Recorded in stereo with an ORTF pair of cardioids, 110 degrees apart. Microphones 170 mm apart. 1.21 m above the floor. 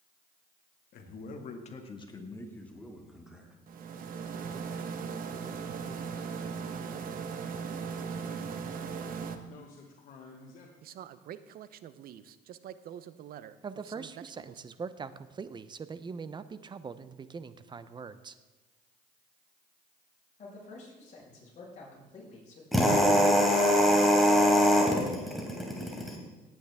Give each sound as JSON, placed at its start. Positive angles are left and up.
{"t": 0.9, "sound": "a man speaking", "azimuth_deg": 65, "distance_m": 2.0}
{"t": 3.7, "sound": "a rattle", "azimuth_deg": -55, "distance_m": 1.1}
{"t": 9.5, "sound": "a man speaking", "azimuth_deg": 55, "distance_m": 1.5}
{"t": 10.8, "sound": "a man speaking", "azimuth_deg": -65, "distance_m": 0.7}
{"t": 13.6, "sound": "a man speaking", "azimuth_deg": -30, "distance_m": 0.7}
{"t": 20.4, "sound": "a man speaking", "azimuth_deg": 45, "distance_m": 5.5}
{"t": 22.7, "sound": "a drill", "azimuth_deg": 0, "distance_m": 2.5}